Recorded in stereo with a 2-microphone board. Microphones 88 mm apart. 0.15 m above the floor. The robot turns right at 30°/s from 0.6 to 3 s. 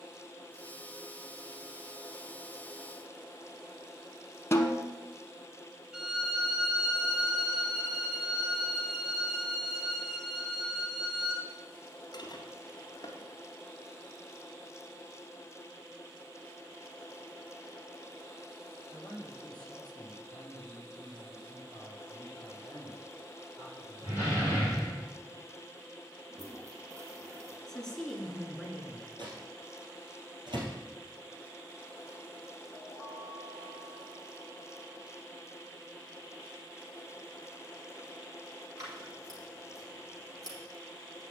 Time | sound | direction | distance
4.5 | a snare drum | 30° left (ahead or behind) | 1.1 m
5.9 | a violin | 15° right (ahead or behind) | 2.5 m
12.1 | dishes clattering | 55° left (ahead or behind) | 1.6 m
18.9 | a man speaking | 25° right (ahead or behind) | 3.5 m
24.0 | a door slam | 30° right (ahead or behind) | 5 m
26.3 | a toilet flushing | 35° right (ahead or behind) | 1.8 m
27.7 | a woman speaking | 5° left (ahead or behind) | 2 m
29.2 | a microwave | 65° right (ahead or behind) | 2.5 m
32.7 | a chime | 65° right (ahead or behind) | 2.5 m
38.8 | scissors | 40° right (ahead or behind) | 3 m